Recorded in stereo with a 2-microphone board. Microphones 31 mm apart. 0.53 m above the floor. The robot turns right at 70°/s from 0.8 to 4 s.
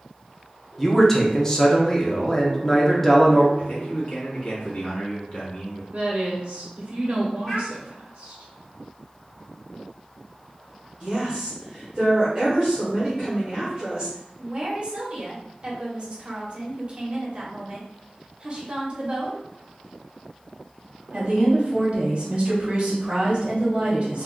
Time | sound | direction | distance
0.8 | a man speaking | centre (ahead or behind) | 0.6 m
3.6 | a man speaking | 120° left | 1.9 m
5.9 | a woman speaking | 40° right (ahead or behind) | 0.9 m
7.5 | a child speaking | 10° left (ahead or behind) | 1.5 m
11.0 | a woman speaking | 25° right (ahead or behind) | 1.0 m
14.4 | a woman speaking | 40° right (ahead or behind) | 0.9 m
21.1 | a woman speaking | 40° right (ahead or behind) | 1.1 m